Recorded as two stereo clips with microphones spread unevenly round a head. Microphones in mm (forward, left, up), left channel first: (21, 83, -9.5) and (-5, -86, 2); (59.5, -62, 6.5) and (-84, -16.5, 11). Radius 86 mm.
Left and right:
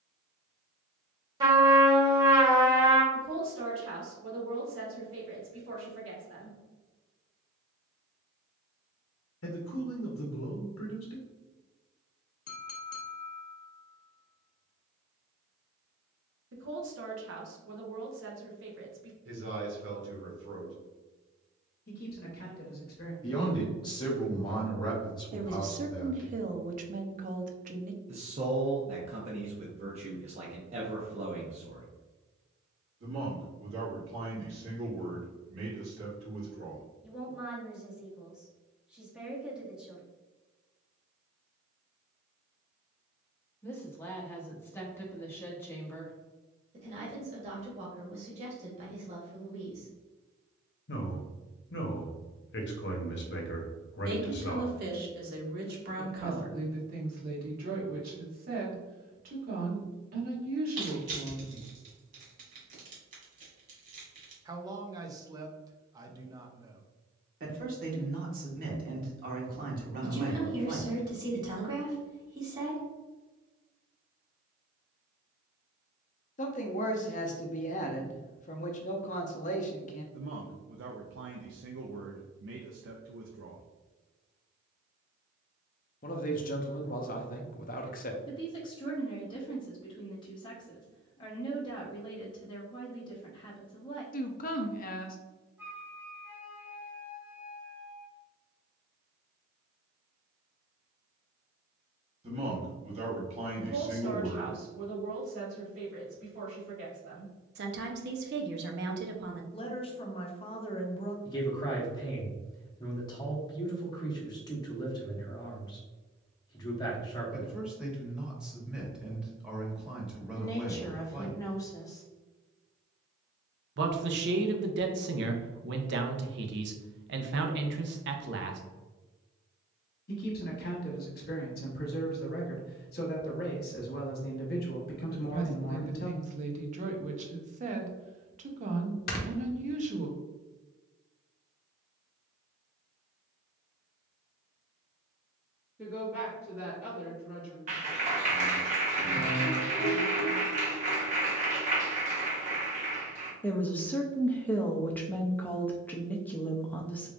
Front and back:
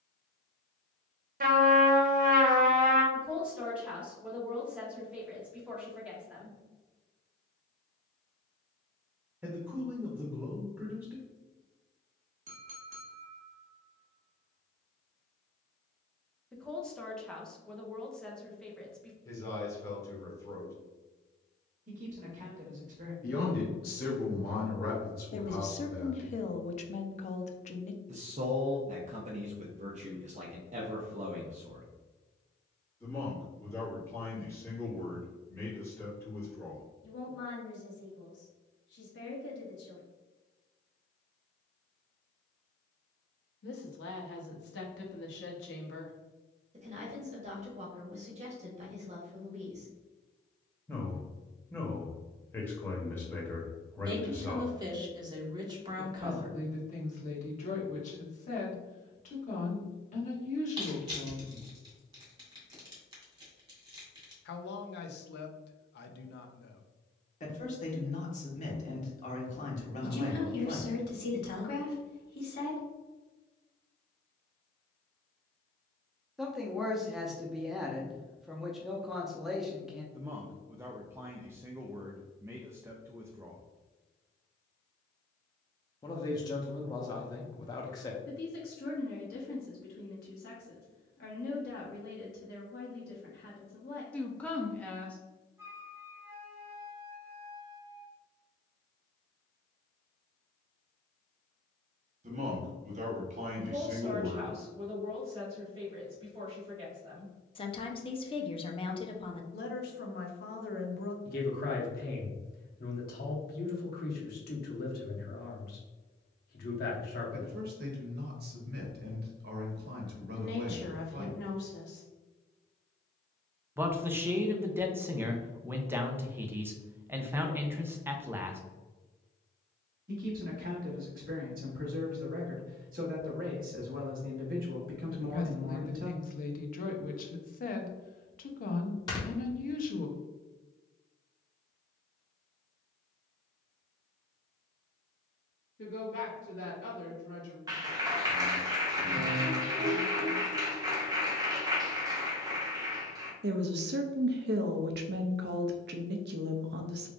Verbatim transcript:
The cold storage house, where the world sends her favorites before she forgets them. And the cooling of the globe produced it? The cold storage house, where the world sends her favorites before. His eyes fell to her throat. He keeps her captive as experiment. Beyond it, several minor rapids were There was a passed certain without. hill which men called Geni- The soul that accompanies with virtue is like an ever-flowing sword. The monk, without replying a single word, made a step to withdraw. You won't mind Missus Eagles. She's very good to the children. Missus Ladd hasn't stepped into the shed chamber. The connivance of Doctor Walker was suggested by his love for Louise. No, no, exclaimed Miss Baker, ready Make to until a stop. fish is a rich brown but color. Presently the things Lady Droitwich had said took on an unusual tone. How long I slept, I do not know. At first they do not submit and are inclined to run Did away you come or here, fight. sir, to see the telegraph? He said. Something worse has to be added, from which no consolation can. The monk, without replying a single word, made a step to withdraw. One of these gentlemen was, I think, without exception. But these extraordinary differences between the two sexes are no doubt related to their widely different habits of life. Yu Kung asked. The monk, without replying a single word. The cold storage house, where the world sends her favorites before she forgets them. Sometimes these figures are mounted upon the letters from my father and brother. He gave a cry of pain, and when the tall, beautiful creature stooped to lift him in her arms, he drew back sharply. At first they do not submit and are inclined to run away or fight. The nature of hypnosis. But the shade of the dead singer went down to Hades and found entrance at last. He keeps in a captive his experience and preserves the record so that the race, as well as the individual, becomes more and more intelligent. The things Lady Droitwich had said took on an unusual. To go back to that other drudgery. There was a certain hill which men called Janiculum on the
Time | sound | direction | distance
1.4 | a trumpet | 165° right | 1.0 m
3.1 | a woman speaking | 115° right | 1.9 m
9.4 | a man speaking | 80° left | 0.7 m
12.5 | a clink | 120° left | 0.7 m
16.5 | a woman speaking | 105° right | 0.8 m
19.2 | a man speaking | 85° right | 1.5 m
21.9 | a man speaking | 115° left | 0.9 m
23.2 | a man speaking | 15° left | 0.9 m
25.3 | a woman speaking | 55° right | 0.6 m
28.1 | a man speaking | 155° right | 0.7 m
33.0 | a man speaking | 90° right | 2.0 m
37.0 | a woman speaking | 15° right | 1.5 m
43.6 | a woman speaking | 5° left | 1.0 m
46.7 | a woman speaking | 155° right | 1.2 m
50.9 | a man speaking | 60° left | 0.9 m
54.0 | a woman speaking | 135° right | 1.2 m
56.0 | a woman speaking | 60° right | 1.7 m
60.8 | crushing | 140° right | 1.7 m
64.5 | a man speaking | 30° right | 0.6 m
67.4 | a man speaking | 55° right | 1.4 m
70.0 | a woman speaking | 30° right | 1.7 m
76.4 | a man speaking | 75° left | 0.6 m
80.1 | a man speaking | 125° right | 0.5 m
86.0 | a man speaking | 50° left | 0.6 m
88.3 | a woman speaking | 20° left | 0.9 m
94.1 | a woman speaking | 60° left | 0.5 m
95.6 | a flute | 155° right | 0.9 m
102.2 | a man speaking | 155° right | 1.2 m
103.5 | a woman speaking | 130° right | 1.6 m
107.5 | a woman speaking | 70° right | 0.7 m
109.5 | a woman speaking | 20° left | 0.7 m
111.2 | a man speaking | 15° left | 1.1 m
117.3 | a man speaking | 175° left | 1.0 m
120.3 | a woman speaking | 10° left | 1.0 m
123.8 | a man speaking | 125° right | 0.7 m
130.1 | a man speaking | 115° left | 1.1 m
135.1 | a woman speaking | 50° right | 0.7 m
139.1 | snoring | 50° left | 0.8 m
145.8 | a woman speaking | 20° right | 1.5 m
147.7 | a clap | 140° right | 0.9 m
153.4 | a woman speaking | 160° left | 0.5 m